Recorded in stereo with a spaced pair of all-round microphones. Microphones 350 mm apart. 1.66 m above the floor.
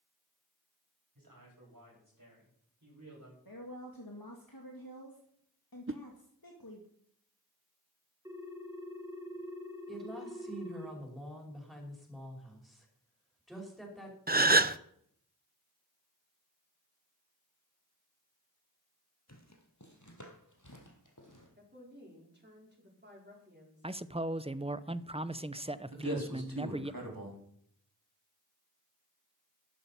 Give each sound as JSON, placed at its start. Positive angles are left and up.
{"t": 1.1, "sound": "a man speaking", "side_deg": -70, "distance_m": 8.0}
{"t": 3.5, "sound": "a woman speaking", "side_deg": 75, "distance_m": 2.0}
{"t": 5.9, "sound": "a whoosh", "side_deg": -35, "distance_m": 0.7}
{"t": 8.2, "sound": "a ringtone", "side_deg": -10, "distance_m": 2.5}
{"t": 9.9, "sound": "a woman speaking", "side_deg": 0, "distance_m": 5.0}
{"t": 14.3, "sound": "a gasp", "side_deg": -25, "distance_m": 0.6}
{"t": 19.3, "sound": "footsteps", "side_deg": 45, "distance_m": 2.5}
{"t": 21.6, "sound": "a woman speaking", "side_deg": -30, "distance_m": 5.5}
{"t": 23.8, "sound": "a man speaking", "side_deg": -15, "distance_m": 0.6}
{"t": 25.9, "sound": "a man speaking", "side_deg": -80, "distance_m": 4.0}